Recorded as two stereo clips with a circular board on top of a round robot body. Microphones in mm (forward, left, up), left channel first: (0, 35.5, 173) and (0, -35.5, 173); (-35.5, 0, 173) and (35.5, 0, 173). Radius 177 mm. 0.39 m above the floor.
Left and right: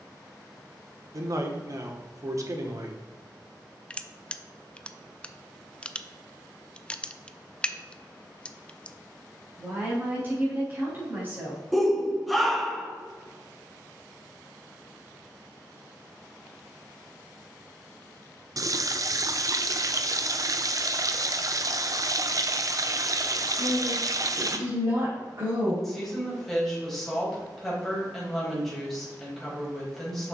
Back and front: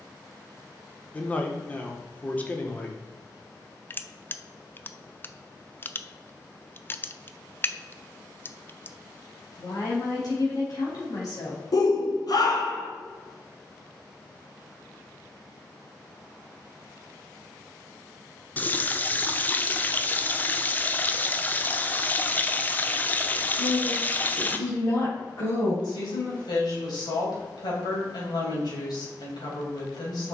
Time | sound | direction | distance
1.1 | a man speaking | 115° right | 1.6 m
3.9 | crushing | 155° left | 0.7 m
9.6 | a woman speaking | 150° right | 3.5 m
11.7 | a shout | straight behind | 2.0 m
18.6 | a running tap | 115° right | 0.8 m
23.6 | a woman speaking | 130° right | 3.5 m
25.8 | a woman speaking | 175° left | 4 m